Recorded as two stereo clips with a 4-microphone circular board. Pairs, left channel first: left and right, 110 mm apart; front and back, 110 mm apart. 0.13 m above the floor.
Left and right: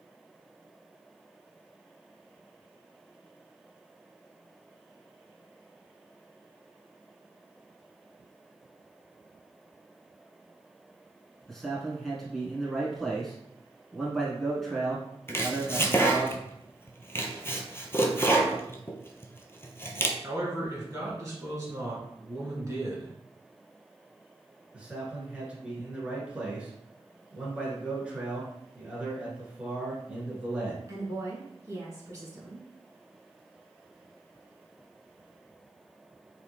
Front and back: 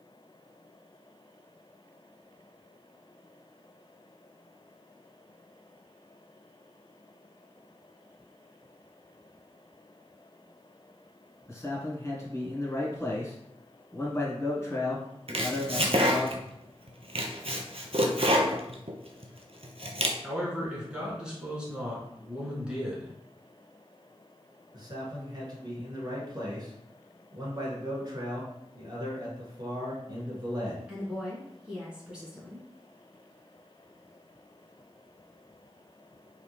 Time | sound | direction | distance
11.5 | a man speaking | 5° left | 1.3 m
15.3 | chopping | 160° left | 0.6 m
20.2 | a man speaking | 105° right | 1.3 m
24.7 | a man speaking | 165° right | 1.5 m
30.9 | a woman speaking | 110° right | 1.2 m